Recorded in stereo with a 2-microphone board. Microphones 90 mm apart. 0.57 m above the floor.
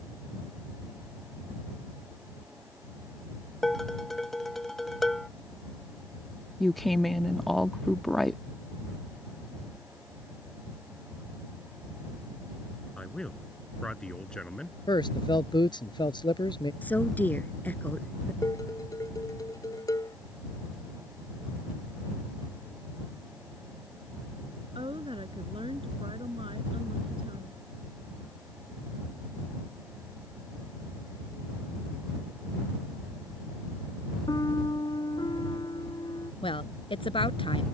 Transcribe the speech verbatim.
You came in and all grew bright. I will, cried the old gentleman. First, the felt boots and felt slippers made... So dear, echoed... Oh, that I could learn to bridle my unlucky tongue. Well, it's about time.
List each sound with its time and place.
3.6 s dishes clattering: centre (ahead or behind)
6.6 s a woman speaking: centre (ahead or behind)
13.0 s a man speaking: 10° left (ahead or behind)
14.9 s a man speaking: 55° left (ahead or behind)
16.8 s a woman speaking: 20° left (ahead or behind)
18.4 s dishes clattering: 40° left (ahead or behind)
24.8 s a woman speaking: 80° right
34.3 s a piano: 50° left (ahead or behind)
36.4 s a woman speaking: 75° left (ahead or behind)